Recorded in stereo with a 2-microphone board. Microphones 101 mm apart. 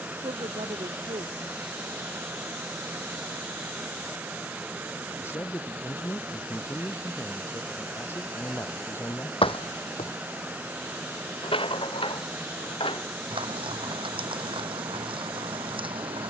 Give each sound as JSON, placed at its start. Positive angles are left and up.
{"t": 0.2, "sound": "a woman speaking", "side_deg": -65}
{"t": 5.2, "sound": "a man speaking", "side_deg": 25}
{"t": 9.4, "sound": "a door slam", "side_deg": 65}
{"t": 11.4, "sound": "a rattle", "side_deg": 60}
{"t": 13.3, "sound": "frying", "side_deg": -60}